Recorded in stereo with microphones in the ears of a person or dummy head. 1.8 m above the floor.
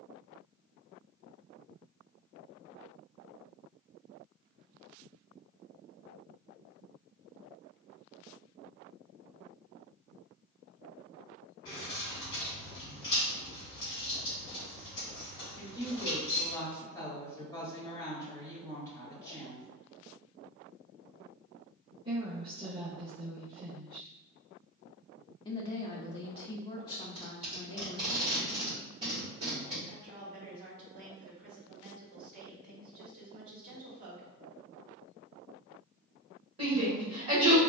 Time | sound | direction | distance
11.7 | keys jangling | 20° left (ahead or behind) | 1.5 m
15.6 | a woman speaking | 10° left (ahead or behind) | 1.6 m
22.1 | a woman speaking | 25° right (ahead or behind) | 1.0 m
25.4 | a woman speaking | 20° left (ahead or behind) | 0.6 m
27.0 | tape being pulled | 30° right (ahead or behind) | 1.7 m
29.9 | a woman speaking | 50° right (ahead or behind) | 1.3 m
36.6 | a shout | 30° right (ahead or behind) | 2.0 m